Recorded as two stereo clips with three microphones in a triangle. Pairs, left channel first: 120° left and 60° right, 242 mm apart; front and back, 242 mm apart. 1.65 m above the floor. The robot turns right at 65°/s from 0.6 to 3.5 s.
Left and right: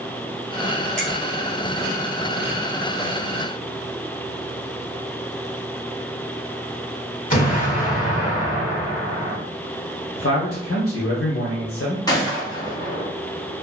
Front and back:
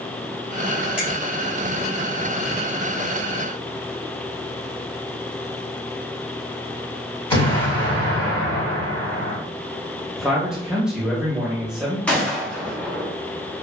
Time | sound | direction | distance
1.0 | a finger snap | 95° right | 1.3 m
7.3 | an explosion | 65° left | 1.4 m
10.2 | a man speaking | 95° left | 0.5 m
12.1 | a gunshot | 75° left | 0.8 m